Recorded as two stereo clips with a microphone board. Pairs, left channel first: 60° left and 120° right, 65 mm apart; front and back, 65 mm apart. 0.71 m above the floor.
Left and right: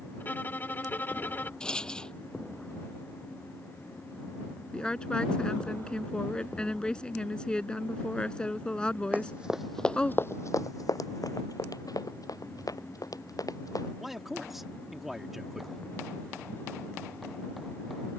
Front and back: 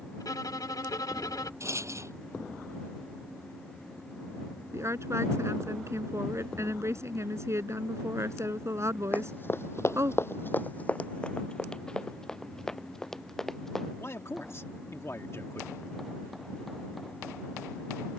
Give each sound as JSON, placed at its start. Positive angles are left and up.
{"t": 0.2, "sound": "a violin", "azimuth_deg": 5}
{"t": 1.6, "sound": "a rattle", "azimuth_deg": 135}
{"t": 4.7, "sound": "a woman speaking", "azimuth_deg": 135}
{"t": 9.1, "sound": "running footsteps", "azimuth_deg": -60}
{"t": 14.0, "sound": "a man speaking", "azimuth_deg": -35}